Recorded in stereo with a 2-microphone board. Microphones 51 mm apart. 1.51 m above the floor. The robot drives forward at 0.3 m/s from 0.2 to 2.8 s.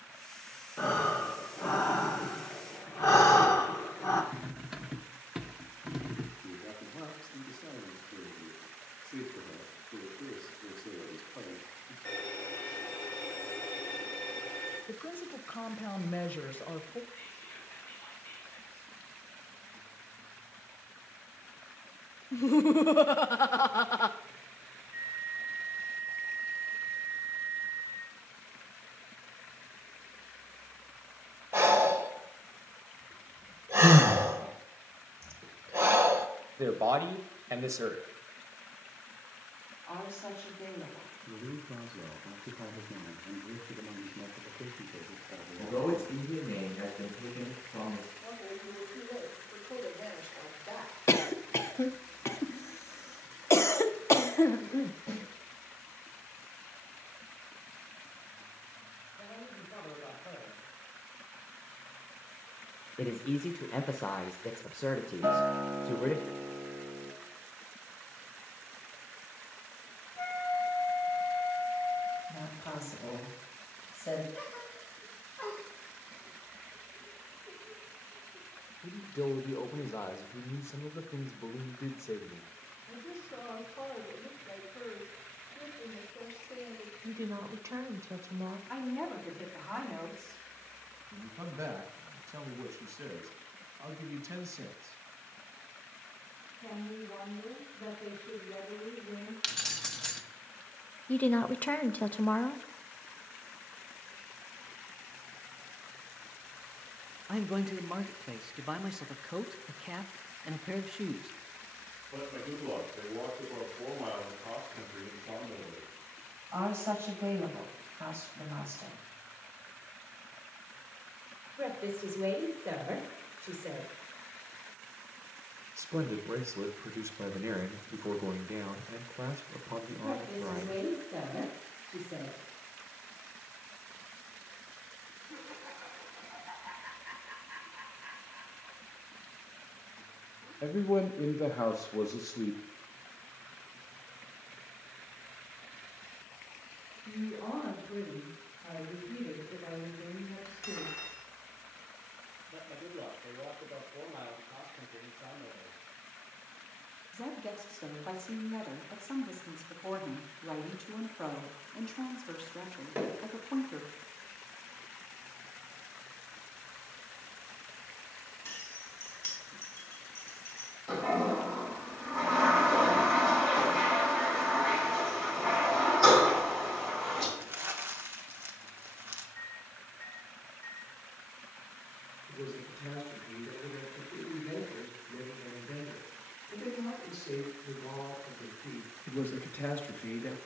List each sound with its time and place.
0.8 s breathing: 45° left (ahead or behind), 1.4 m; by 4.2 s 70° left (ahead or behind), 1.1 m
4.3 s cutlery clinking: 10° right (ahead or behind), 0.5 m
6.4 s a man speaking: 10° left (ahead or behind), 2.5 m
12.1 s a violin: 70° left (ahead or behind), 3 m
14.9 s a woman speaking: 35° left (ahead or behind), 0.8 m
17.1 s whispering: 75° left (ahead or behind), 4 m
22.3 s laughter: 65° left (ahead or behind), 0.6 m
24.9 s a flute: 30° right (ahead or behind), 5.5 m
31.5 s breathing: 55° right (ahead or behind), 1.0 m
36.6 s a man speaking: 75° right (ahead or behind), 0.9 m
39.9 s a woman speaking: 45° left (ahead or behind), 3.5 m
41.3 s a man speaking: 25° right (ahead or behind), 1.1 m
45.6 s a man speaking: 65° left (ahead or behind), 7 m
48.2 s a woman speaking: 45° left (ahead or behind), 4 m
51.1 s a cough: 60° left (ahead or behind), 0.7 m
55.1 s a snare drum: 85° left, 4.5 m
59.2 s a man speaking: 80° left, 5.5 m
63.0 s a man speaking: 35° left (ahead or behind), 0.6 m
65.2 s a guitar: 60° right (ahead or behind), 2 m
70.2 s a flute: 70° left (ahead or behind), 2.5 m
72.3 s a woman speaking: 70° left (ahead or behind), 6.5 m
74.3 s a gasp: 35° left (ahead or behind), 2.5 m
78.8 s a man speaking: 60° left (ahead or behind), 0.9 m
82.9 s a woman speaking: 55° left (ahead or behind), 3 m
87.0 s a woman speaking: 70° right (ahead or behind), 1.1 m
88.7 s a woman speaking: 10° left (ahead or behind), 3 m
91.1 s a man speaking: 75° right (ahead or behind), 1.4 m
96.6 s a woman speaking: 65° left (ahead or behind), 3.5 m
99.4 s keys jangling: 10° left (ahead or behind), 0.9 m
101.1 s a woman speaking: 30° left (ahead or behind), 0.6 m
107.3 s a man speaking: 10° right (ahead or behind), 0.7 m
112.1 s a man speaking: 30° right (ahead or behind), 4.5 m
116.5 s a woman speaking: 45° right (ahead or behind), 6.5 m
121.6 s a woman speaking: 45° right (ahead or behind), 2.5 m
125.8 s a man speaking: 65° right (ahead or behind), 1.0 m
130.0 s a woman speaking: 15° right (ahead or behind), 3 m
135.3 s laughter: 15° right (ahead or behind), 6.5 m
140.6 s a man speaking: 75° left (ahead or behind), 0.6 m
147.0 s a woman speaking: 60° left (ahead or behind), 4.5 m
150.4 s cutlery clinking: 65° left (ahead or behind), 1.3 m
152.5 s a man speaking: 70° right (ahead or behind), 3 m
157.1 s a woman speaking: 10° left (ahead or behind), 2.5 m
162.9 s hammering: 35° right (ahead or behind), 4 m
168.4 s keys jangling: 65° left (ahead or behind), 3.5 m
170.9 s a toilet flushing: 5° left (ahead or behind), 4.5 m
177.4 s crumpling: 45° right (ahead or behind), 1.1 m
179.3 s a microwave: 55° left (ahead or behind), 4.5 m
182.3 s a man speaking: 75° left (ahead or behind), 4 m
189.1 s a man speaking: 45° left (ahead or behind), 1.6 m